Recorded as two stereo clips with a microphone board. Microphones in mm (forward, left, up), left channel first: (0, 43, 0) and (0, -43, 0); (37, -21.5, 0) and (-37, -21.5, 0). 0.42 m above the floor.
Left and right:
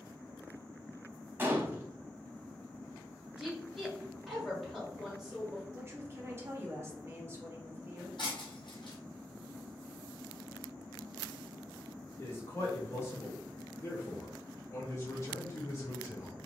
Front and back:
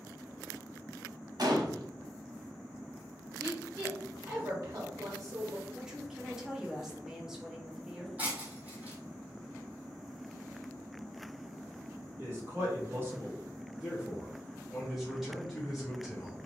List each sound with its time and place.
1.4 s a gunshot: 155° right, 0.8 m
3.4 s a woman speaking: straight behind, 1.8 m
5.7 s a woman speaking: 105° right, 0.9 m
8.2 s breaking glass: 110° left, 1.8 m
12.2 s a man speaking: 140° left, 1.7 m
13.8 s a man speaking: 95° left, 1.0 m